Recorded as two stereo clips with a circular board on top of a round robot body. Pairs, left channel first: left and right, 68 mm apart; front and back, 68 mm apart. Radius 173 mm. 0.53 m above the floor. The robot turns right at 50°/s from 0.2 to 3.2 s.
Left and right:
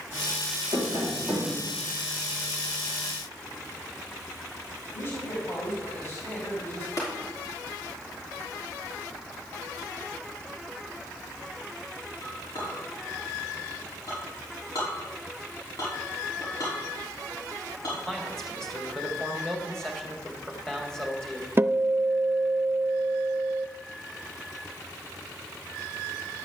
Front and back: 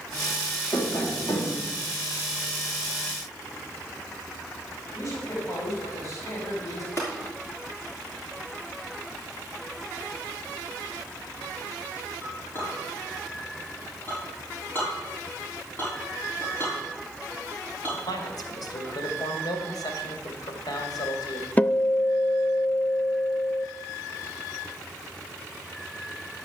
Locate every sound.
0.7 s tapping: 65° right, 2.5 m; by 1.6 s 20° right, 2.5 m
4.9 s a man speaking: 40° left, 4 m
7.0 s tapping: 50° left, 5 m
12.2 s a clink: 60° left, 5 m
17.9 s a man speaking: 5° left, 2.5 m
21.6 s a guitar: 55° right, 0.7 m